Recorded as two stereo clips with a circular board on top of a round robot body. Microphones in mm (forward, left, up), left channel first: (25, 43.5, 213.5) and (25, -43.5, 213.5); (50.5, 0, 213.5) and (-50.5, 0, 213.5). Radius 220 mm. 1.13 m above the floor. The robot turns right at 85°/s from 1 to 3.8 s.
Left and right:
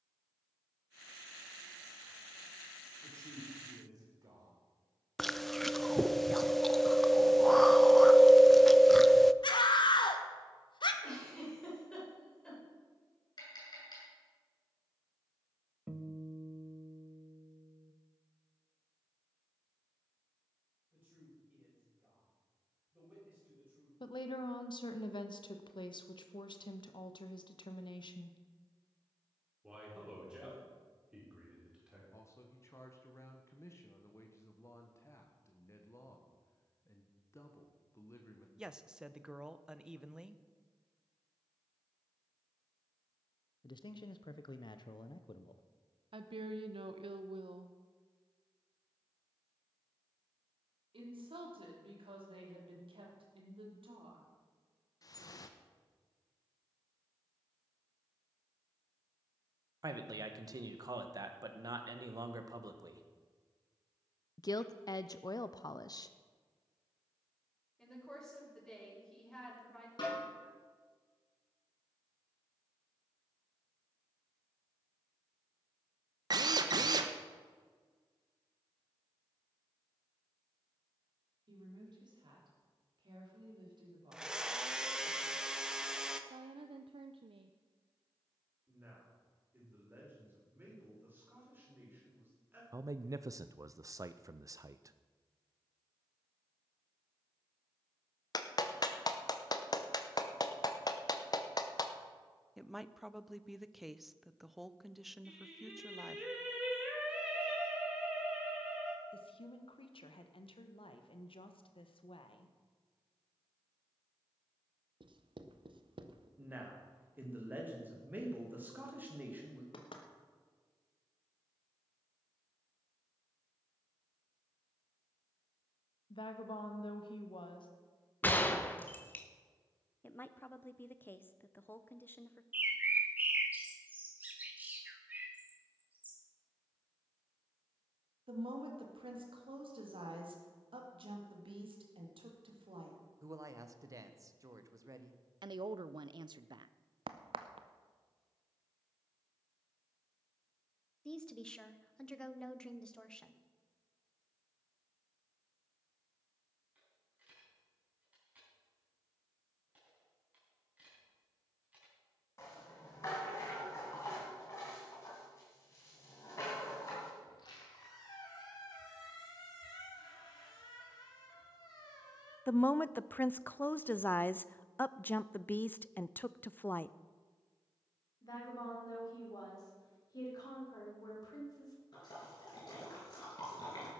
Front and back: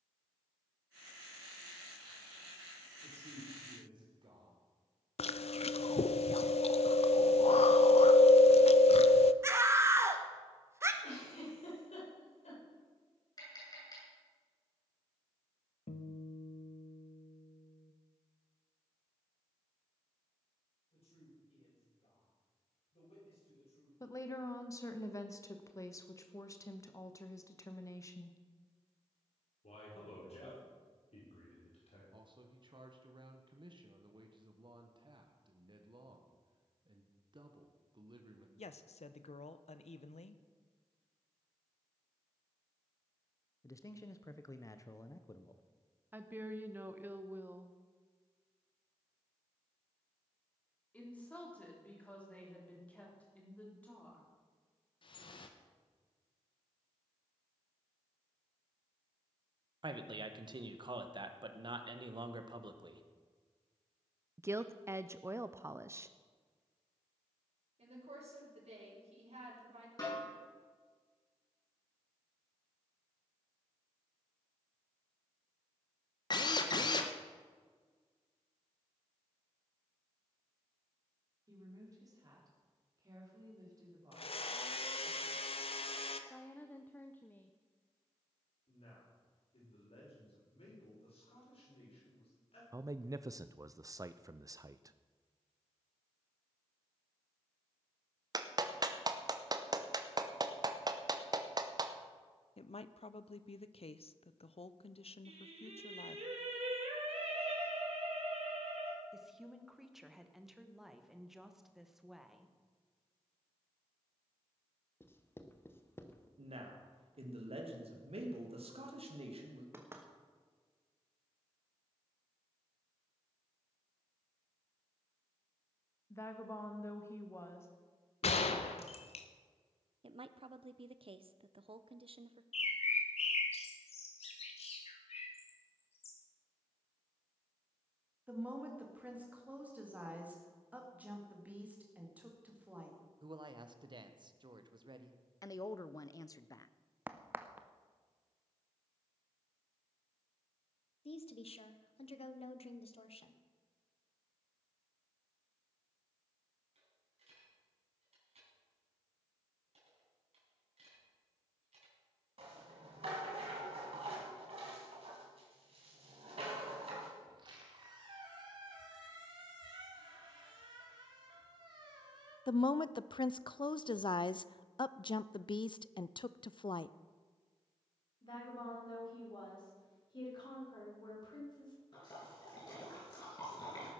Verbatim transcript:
But later on, certain events took place which forced him to alter his determination. Also, he charged around commission on the wages of Lon Taft and Ned Long, and doubled the liveryman. Yes, said the girl unevenly. The distinction is perfectly natural and equitable. I bear you no ill will. Insulted because they had been kept in the dark. Privately, I continue to call it that, but not any longer publicly. Gilt edge oil polish. In the course of the day, he had provided He removed his hat, carefully lifting the bottle. Diana then turned to me. Now, in the legends of Mabel, the Scottish nation was ever... How magnificent was the sight from this height! It might probably be the case that the whole condition of her future life... This human creature had entered life in just this way. Now, in the legends of Mabel, the Scottish nation was... Vagabond though he was, it might probably be the case that the whole condition of her... The moment the prince closed his eyes, up jumped the beast and took to flight. Who will I ask to dance? George was ready. And the older one answered back. These, to be sure, undergo no dream distortion. The moment the prince closed his eyes, up jumped the beast and took to flight. Vagabond though he was, he had conquered where princes...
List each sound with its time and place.
3.0 s a man speaking: 155° left, 4 m; by 4.5 s 140° right, 4 m
5.2 s chewing: straight ahead, 0.6 m
9.4 s a scream: 115° left, 1.6 m
11.0 s a giggle: 10° left, 5.5 m
13.4 s tapping: 50° left, 8 m
15.9 s a guitar: 10° right, 0.8 m
20.9 s a man speaking: 10° right, 7 m
24.0 s a woman speaking: 60° left, 1.3 m
29.6 s a man speaking: 10° right, 5 m
32.1 s a man speaking: 145° left, 1.5 m
38.6 s a man speaking: 10° right, 0.7 m
43.6 s a man speaking: 55° left, 0.8 m
46.1 s a woman speaking: 110° right, 1.0 m
50.9 s a woman speaking: 80° right, 3.5 m
55.0 s dripping: 40° left, 0.7 m
59.8 s a man speaking: 140° right, 1.1 m
64.4 s a woman speaking: 120° left, 0.7 m
67.8 s a woman speaking: 170° left, 5.5 m
70.0 s a snare drum: 50° left, 6 m
76.3 s a drill: 50° right, 0.9 m
81.5 s a woman speaking: 125° right, 4 m
84.1 s a blender: 10° right, 1.3 m
86.3 s a woman speaking: 75° right, 0.6 m
88.7 s a man speaking: 25° right, 6 m
92.7 s a man speaking: 130° right, 0.6 m
98.3 s a clap: 130° left, 1.0 m
102.6 s a woman speaking: 5° right, 0.8 m
105.2 s singing: 175° right, 3 m
109.1 s a woman speaking: 90° left, 1.4 m
115.0 s writing: 70° right, 1.0 m
116.4 s a man speaking: 160° right, 2 m
119.7 s knocking: 110° left, 1.3 m
126.1 s a woman speaking: 65° left, 1.6 m
128.2 s a gunshot: 20° left, 0.7 m
130.0 s a woman speaking: 155° left, 0.9 m
132.5 s a bird: 20° right, 0.6 m
138.3 s a woman speaking: 105° right, 2.5 m
143.2 s a woman speaking: 140° right, 1.2 m
145.4 s a woman speaking: 55° right, 0.6 m
147.1 s a crack: 110° right, 0.6 m
151.1 s a woman speaking: 10° left, 1.1 m
156.8 s a dropped coin: 165° right, 4.5 m
162.4 s a rattle: 150° left, 2 m
167.3 s a squeak: 135° left, 1.1 m
172.5 s a woman speaking: 25° left, 0.5 m
178.2 s a woman speaking: 45° left, 4.5 m
181.9 s a splash: 45° left, 6.5 m